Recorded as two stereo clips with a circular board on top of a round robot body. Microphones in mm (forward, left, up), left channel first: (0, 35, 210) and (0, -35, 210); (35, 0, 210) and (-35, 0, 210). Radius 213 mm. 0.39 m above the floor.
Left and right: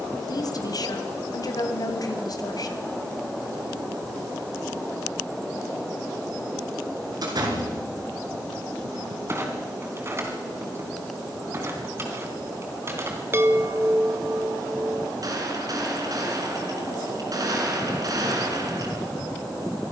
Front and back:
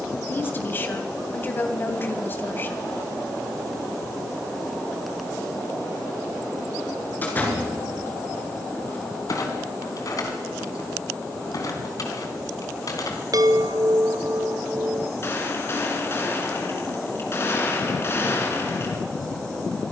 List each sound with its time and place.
0.3 s a woman speaking: 60° left, 3 m
7.2 s a door slam: 65° right, 5.5 m
9.3 s a clunk: 35° right, 3.5 m
13.3 s a chime: 145° right, 1.3 m
15.2 s a gunshot: 55° right, 4 m